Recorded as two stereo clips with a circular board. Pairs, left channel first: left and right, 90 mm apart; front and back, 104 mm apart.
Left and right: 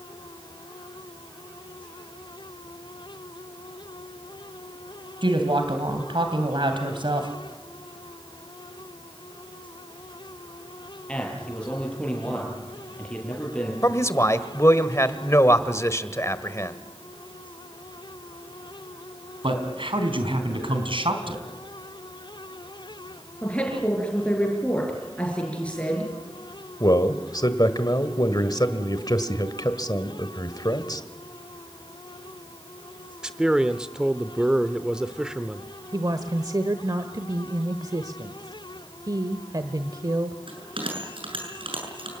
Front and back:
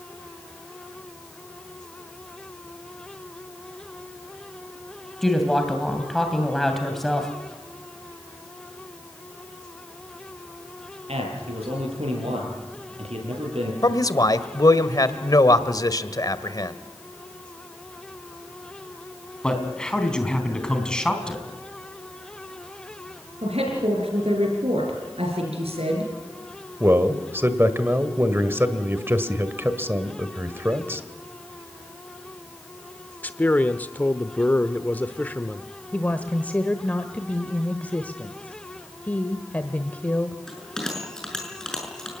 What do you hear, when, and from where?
5.2 s a woman speaking: 85° right, 2.5 m
11.1 s a man speaking: 170° left, 7.5 m
13.8 s a man speaking: 40° left, 1.4 m
19.4 s a man speaking: 80° right, 3.5 m
23.4 s a woman speaking: 165° left, 5.5 m
26.8 s a man speaking: 115° left, 1.7 m
33.2 s a man speaking: 30° right, 0.8 m
35.9 s a woman speaking: 70° right, 1.1 m
40.5 s a bell: 85° right, 6.5 m